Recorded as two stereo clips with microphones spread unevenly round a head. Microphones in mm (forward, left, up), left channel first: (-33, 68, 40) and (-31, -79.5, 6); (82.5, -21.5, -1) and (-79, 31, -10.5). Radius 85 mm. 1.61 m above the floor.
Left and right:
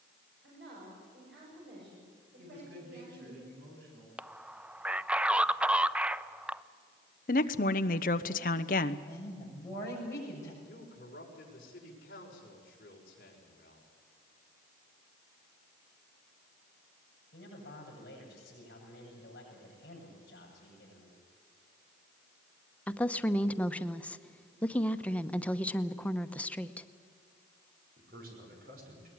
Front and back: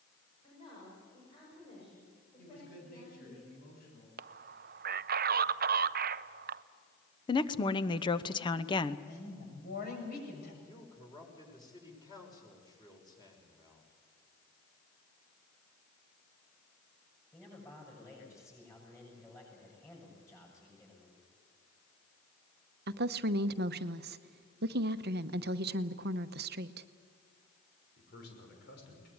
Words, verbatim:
It was good natured and emotional. The next morning, they drove to town again. Morning meet. You corrupted the city council, shrilled Samuel. He never bothered later to see how the men he'd elected had handled the jobs he'd given them. Athos remained motionless, looking after him until he turned the corner of the street. A person unaccustomed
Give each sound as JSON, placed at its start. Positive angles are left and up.
{"t": 0.4, "sound": "a woman speaking", "azimuth_deg": -80, "distance_m": 7.5}
{"t": 2.4, "sound": "a man speaking", "azimuth_deg": -60, "distance_m": 9.5}
{"t": 4.2, "sound": "a man speaking", "azimuth_deg": 180, "distance_m": 0.7}
{"t": 7.3, "sound": "a woman speaking", "azimuth_deg": 45, "distance_m": 0.9}
{"t": 9.1, "sound": "a woman speaking", "azimuth_deg": 15, "distance_m": 7.0}
{"t": 10.6, "sound": "a man speaking", "azimuth_deg": 50, "distance_m": 6.0}
{"t": 17.3, "sound": "a man speaking", "azimuth_deg": 55, "distance_m": 7.5}
{"t": 22.9, "sound": "a woman speaking", "azimuth_deg": 160, "distance_m": 0.9}
{"t": 28.0, "sound": "a man speaking", "azimuth_deg": -50, "distance_m": 6.0}